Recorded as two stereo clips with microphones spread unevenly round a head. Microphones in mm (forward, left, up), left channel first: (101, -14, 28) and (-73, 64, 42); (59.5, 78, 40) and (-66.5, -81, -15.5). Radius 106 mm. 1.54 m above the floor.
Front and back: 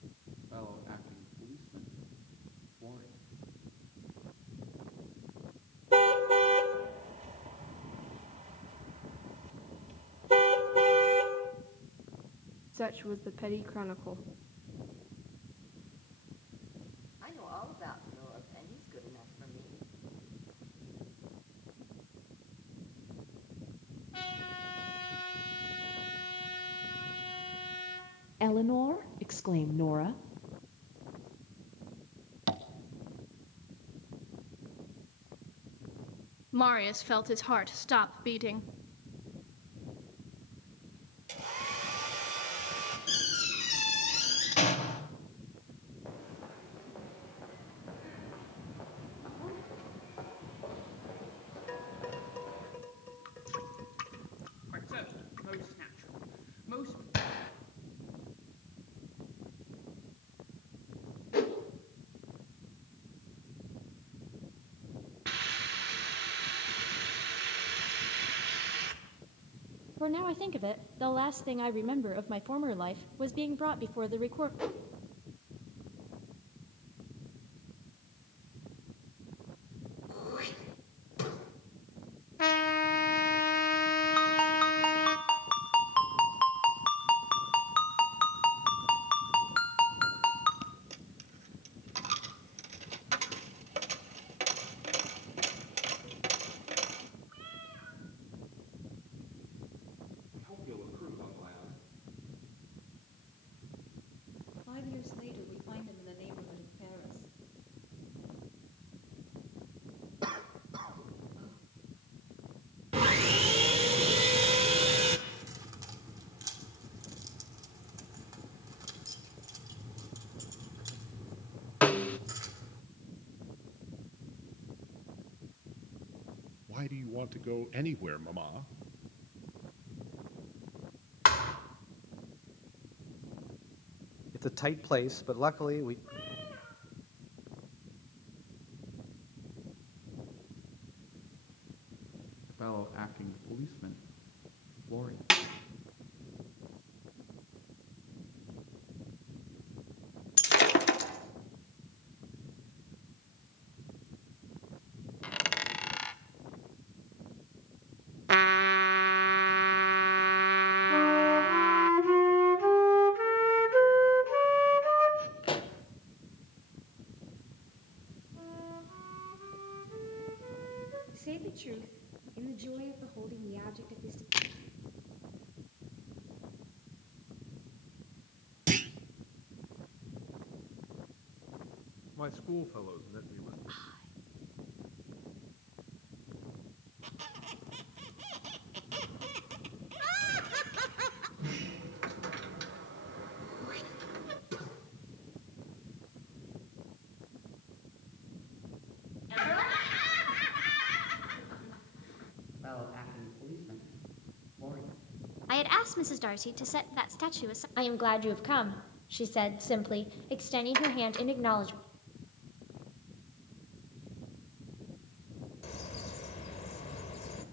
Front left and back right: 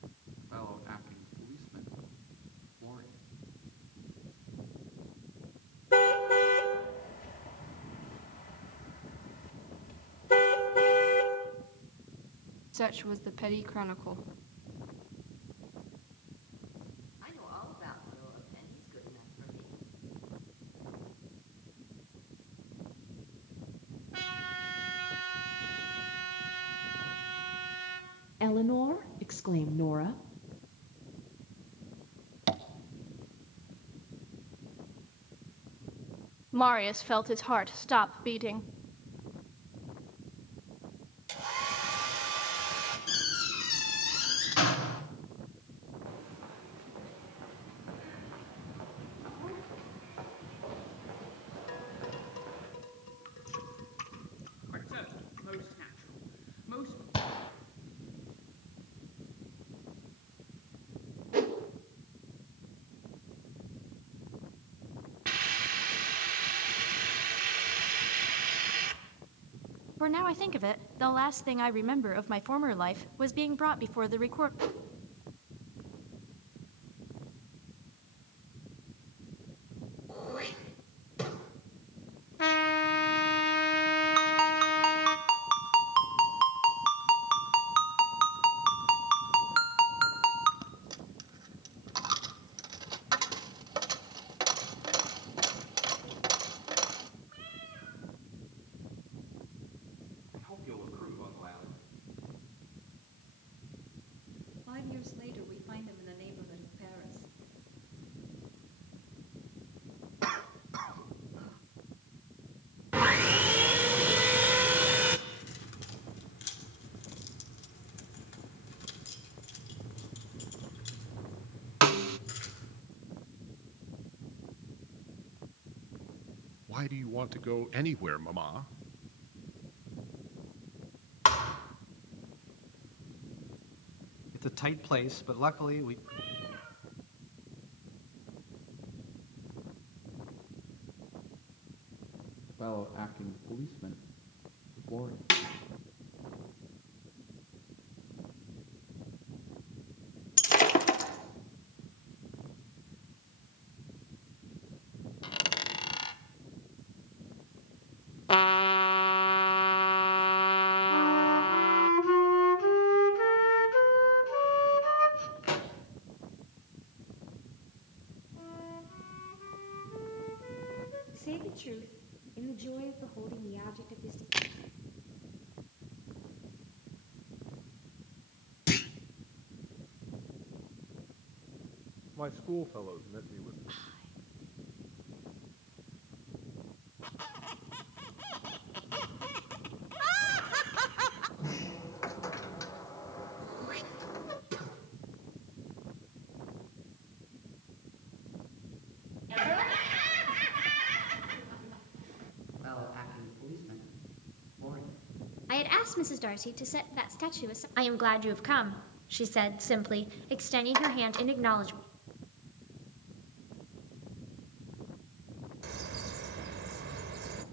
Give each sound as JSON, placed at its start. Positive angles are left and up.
{"t": 0.4, "sound": "a man speaking", "azimuth_deg": -140, "distance_m": 3.0}
{"t": 5.9, "sound": "a car horn", "azimuth_deg": 100, "distance_m": 3.5}
{"t": 12.7, "sound": "a woman speaking", "azimuth_deg": -125, "distance_m": 0.9}
{"t": 17.2, "sound": "a woman speaking", "azimuth_deg": 55, "distance_m": 5.0}
{"t": 24.1, "sound": "a trumpet", "azimuth_deg": -95, "distance_m": 5.0}
{"t": 28.4, "sound": "a woman speaking", "azimuth_deg": 25, "distance_m": 0.7}
{"t": 32.5, "sound": "tapping", "azimuth_deg": -175, "distance_m": 1.0}
{"t": 36.5, "sound": "a woman speaking", "azimuth_deg": -15, "distance_m": 0.5}
{"t": 41.3, "sound": "a hair dryer", "azimuth_deg": -145, "distance_m": 7.0}
{"t": 43.1, "sound": "a door slam", "azimuth_deg": 30, "distance_m": 2.5}
{"t": 46.0, "sound": "footsteps", "azimuth_deg": -110, "distance_m": 9.5}
{"t": 51.7, "sound": "dishes clattering", "azimuth_deg": 55, "distance_m": 5.5}
{"t": 53.2, "sound": "a running tap", "azimuth_deg": 0, "distance_m": 2.5}
{"t": 54.7, "sound": "a woman speaking", "azimuth_deg": 15, "distance_m": 3.5}
{"t": 57.1, "sound": "a gunshot", "azimuth_deg": 5, "distance_m": 2.0}
{"t": 61.3, "sound": "a whoosh", "azimuth_deg": -75, "distance_m": 2.5}
{"t": 65.2, "sound": "a hiss", "azimuth_deg": 175, "distance_m": 1.5}
{"t": 70.0, "sound": "a woman speaking", "azimuth_deg": -140, "distance_m": 0.9}
{"t": 74.6, "sound": "a whoosh", "azimuth_deg": -120, "distance_m": 1.4}
{"t": 80.1, "sound": "throat clearing", "azimuth_deg": -30, "distance_m": 5.0}
{"t": 82.4, "sound": "a trumpet", "azimuth_deg": 20, "distance_m": 2.0}
{"t": 84.2, "sound": "a ringtone", "azimuth_deg": -110, "distance_m": 1.3}
{"t": 90.6, "sound": "a dropped coin", "azimuth_deg": 150, "distance_m": 1.0}
{"t": 97.3, "sound": "a cat meowing", "azimuth_deg": 175, "distance_m": 5.0}
{"t": 100.3, "sound": "a man speaking", "azimuth_deg": -140, "distance_m": 5.0}
{"t": 104.7, "sound": "a woman speaking", "azimuth_deg": -90, "distance_m": 4.5}
{"t": 110.2, "sound": "a cough", "azimuth_deg": -135, "distance_m": 2.0}
{"t": 112.9, "sound": "sawing", "azimuth_deg": 130, "distance_m": 1.4}
{"t": 115.3, "sound": "keys jangling", "azimuth_deg": 85, "distance_m": 3.0}
{"t": 121.8, "sound": "a snare drum", "azimuth_deg": -110, "distance_m": 0.5}
{"t": 126.7, "sound": "a man speaking", "azimuth_deg": -165, "distance_m": 0.6}
{"t": 131.2, "sound": "a thud", "azimuth_deg": 15, "distance_m": 2.0}
{"t": 134.3, "sound": "a man speaking", "azimuth_deg": 50, "distance_m": 0.9}
{"t": 136.1, "sound": "a cat meowing", "azimuth_deg": -110, "distance_m": 3.5}
{"t": 142.5, "sound": "a man speaking", "azimuth_deg": -15, "distance_m": 1.4}
{"t": 145.3, "sound": "a snare drum", "azimuth_deg": 70, "distance_m": 1.8}
{"t": 150.4, "sound": "breaking glass", "azimuth_deg": 10, "distance_m": 2.0}
{"t": 155.2, "sound": "a dropped coin", "azimuth_deg": 60, "distance_m": 1.0}
{"t": 158.3, "sound": "a trumpet", "azimuth_deg": 120, "distance_m": 0.5}
{"t": 160.9, "sound": "a flute", "azimuth_deg": 75, "distance_m": 2.0}
{"t": 165.4, "sound": "a pop", "azimuth_deg": 40, "distance_m": 1.3}
{"t": 168.3, "sound": "a flute", "azimuth_deg": 95, "distance_m": 2.5}
{"t": 171.1, "sound": "a woman speaking", "azimuth_deg": 110, "distance_m": 3.0}
{"t": 174.3, "sound": "a camera shutter", "azimuth_deg": -30, "distance_m": 1.1}
{"t": 178.7, "sound": "a clunk", "azimuth_deg": 100, "distance_m": 0.5}
{"t": 182.2, "sound": "a man speaking", "azimuth_deg": -45, "distance_m": 0.8}
{"t": 183.7, "sound": "whispering", "azimuth_deg": 175, "distance_m": 1.3}
{"t": 187.0, "sound": "a squeak", "azimuth_deg": 115, "distance_m": 1.3}
{"t": 190.0, "sound": "laughter", "azimuth_deg": -155, "distance_m": 1.4}
{"t": 191.4, "sound": "a sliding door", "azimuth_deg": 125, "distance_m": 1.0}
{"t": 193.4, "sound": "throat clearing", "azimuth_deg": -165, "distance_m": 9.5}
{"t": 199.3, "sound": "laughter", "azimuth_deg": -70, "distance_m": 1.7}
{"t": 202.5, "sound": "a man speaking", "azimuth_deg": -110, "distance_m": 7.5}
{"t": 205.5, "sound": "a woman speaking", "azimuth_deg": 0, "distance_m": 1.2}
{"t": 207.8, "sound": "a woman speaking", "azimuth_deg": -95, "distance_m": 1.3}
{"t": 210.7, "sound": "dishes clattering", "azimuth_deg": 145, "distance_m": 0.9}
{"t": 215.6, "sound": "a bird", "azimuth_deg": -85, "distance_m": 1.7}